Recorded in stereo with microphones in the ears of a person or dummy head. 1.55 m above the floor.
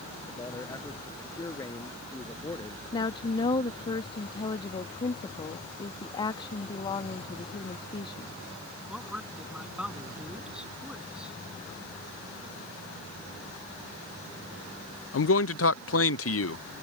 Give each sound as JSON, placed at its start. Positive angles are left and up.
{"t": 0.3, "sound": "a man speaking", "side_deg": 25}
{"t": 2.9, "sound": "a woman speaking", "side_deg": 30}
{"t": 8.9, "sound": "a man speaking", "side_deg": 0}
{"t": 15.1, "sound": "a man speaking", "side_deg": 70}